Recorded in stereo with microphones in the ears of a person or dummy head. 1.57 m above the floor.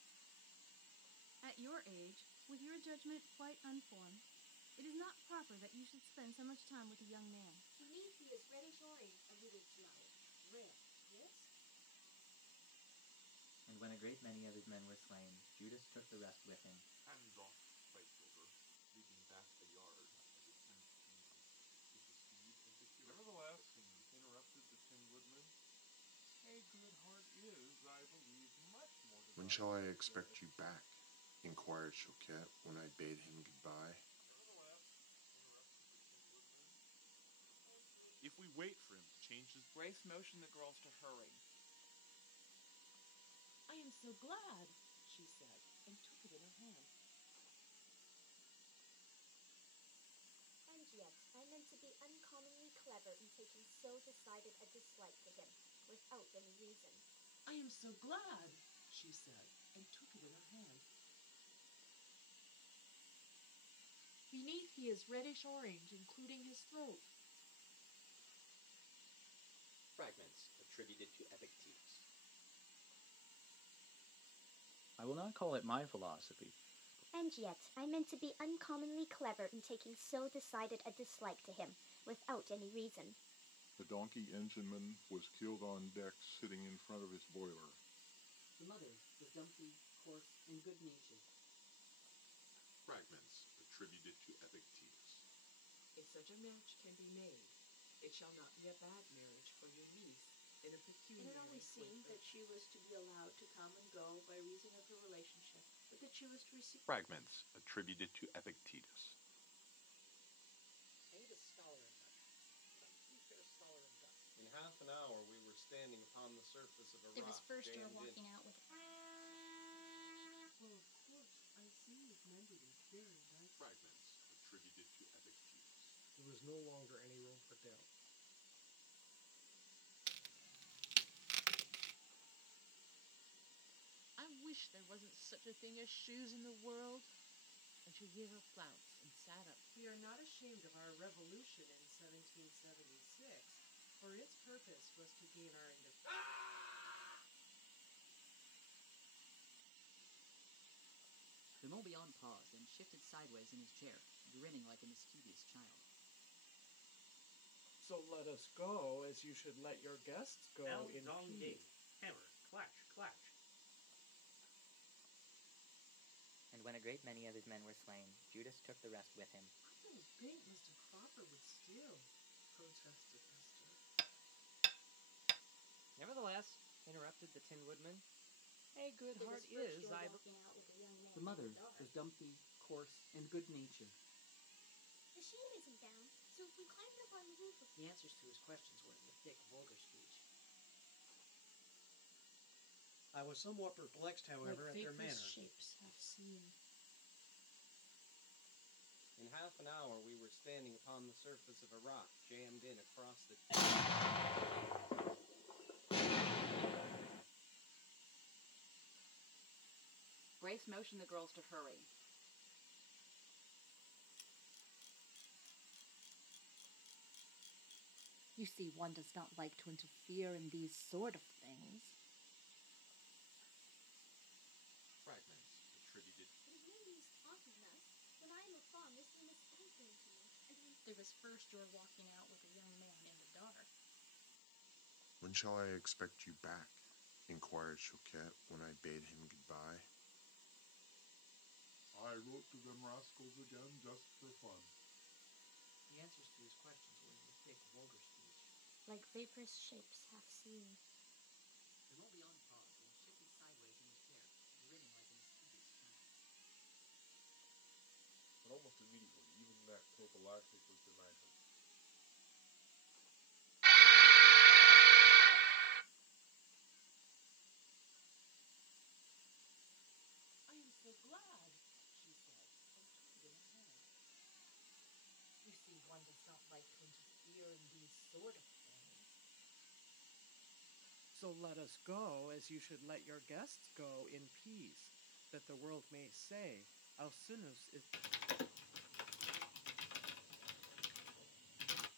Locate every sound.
1.4 s a woman speaking: 65° right (ahead or behind), 0.9 m
7.8 s a woman speaking: 90° left, 4.5 m
9.3 s a woman speaking: 75° left (ahead or behind), 9 m
13.7 s a man speaking: 90° left, 2 m
17.1 s a man speaking: 25° right (ahead or behind), 3.5 m
23.0 s a man speaking: 5° left (ahead or behind), 3 m
29.4 s a man speaking: 75° right (ahead or behind), 1.1 m
34.2 s a man speaking: 80° left, 9 m
38.2 s a man speaking: 65° right (ahead or behind), 0.6 m
39.8 s a woman speaking: 35° left (ahead or behind), 1.0 m
43.7 s a woman speaking: 25° left (ahead or behind), 1.2 m
50.7 s a woman speaking: 30° right (ahead or behind), 2 m
57.5 s a woman speaking: 70° left (ahead or behind), 3 m
64.3 s a woman speaking: 60° left (ahead or behind), 1.6 m
70.0 s a man speaking: 40° left (ahead or behind), 4.5 m
75.0 s a man speaking: 10° right (ahead or behind), 0.6 m
77.1 s a woman speaking: 5° right (ahead or behind), 1.1 m
83.8 s a man speaking: 25° left (ahead or behind), 0.9 m
88.6 s a man speaking: 65° left (ahead or behind), 3.5 m
92.9 s a man speaking: 65° left (ahead or behind), 4 m
96.0 s a woman speaking: 75° left (ahead or behind), 6 m
101.2 s a woman speaking: 45° left (ahead or behind), 5 m
106.9 s a man speaking: 5° left (ahead or behind), 0.5 m
111.1 s a man speaking: 40° left (ahead or behind), 4.5 m
114.4 s a man speaking: 65° left (ahead or behind), 6.5 m
117.2 s a woman speaking: 60° left (ahead or behind), 1.5 m
118.7 s a trumpet: 10° right (ahead or behind), 3 m
120.6 s a woman speaking: 70° left (ahead or behind), 7.5 m
123.6 s a man speaking: 80° left, 3.5 m
126.2 s a man speaking: 55° left (ahead or behind), 4 m
130.1 s a crack: 55° right (ahead or behind), 1.0 m
134.2 s a woman speaking: 10° right (ahead or behind), 0.9 m
139.8 s a woman speaking: 70° left (ahead or behind), 4.5 m
146.0 s a scream: 85° left, 7 m
151.6 s a man speaking: 75° right (ahead or behind), 0.9 m
157.8 s a woman speaking: 25° left (ahead or behind), 2 m
160.6 s a man speaking: 75° left (ahead or behind), 5 m
166.5 s a man speaking: 10° right (ahead or behind), 0.8 m
169.6 s a woman speaking: 75° left (ahead or behind), 8 m
174.0 s hammering: 30° right (ahead or behind), 0.7 m
176.0 s a man speaking: 45° right (ahead or behind), 0.9 m
179.2 s a woman speaking: 90° left, 5.5 m
181.2 s a man speaking: 55° left (ahead or behind), 1.0 m
185.2 s a woman speaking: 50° left (ahead or behind), 1.9 m
187.8 s a man speaking: 65° left (ahead or behind), 3.5 m
193.1 s a man speaking: 45° left (ahead or behind), 1.9 m
194.4 s a woman speaking: 85° left, 7.5 m
199.2 s a man speaking: 40° left (ahead or behind), 1.8 m
203.5 s an explosion: 20° left (ahead or behind), 1.1 m
210.4 s a woman speaking: centre (ahead or behind), 3 m
214.2 s a camera shutter: 50° left (ahead or behind), 0.8 m
218.4 s a woman speaking: 10° right (ahead or behind), 1.1 m
225.1 s a man speaking: 50° left (ahead or behind), 2.0 m
226.5 s a woman speaking: 45° left (ahead or behind), 4.5 m
230.8 s a woman speaking: 65° left (ahead or behind), 2.5 m
235.2 s a man speaking: 70° left (ahead or behind), 0.6 m
241.9 s a man speaking: 40° left (ahead or behind), 3.5 m
245.9 s a man speaking: 70° left (ahead or behind), 7.5 m
248.9 s a woman speaking: 20° right (ahead or behind), 1.8 m
251.9 s a man speaking: 80° left, 7 m
258.4 s a man speaking: 25° left (ahead or behind), 2 m
263.6 s an alarm: 45° right (ahead or behind), 0.9 m
270.5 s a woman speaking: 30° left (ahead or behind), 3.5 m
275.4 s a woman speaking: 85° left, 6.5 m
281.1 s a woman speaking: 60° right (ahead or behind), 0.7 m
287.9 s typing on a keyboard: 60° left (ahead or behind), 1.0 m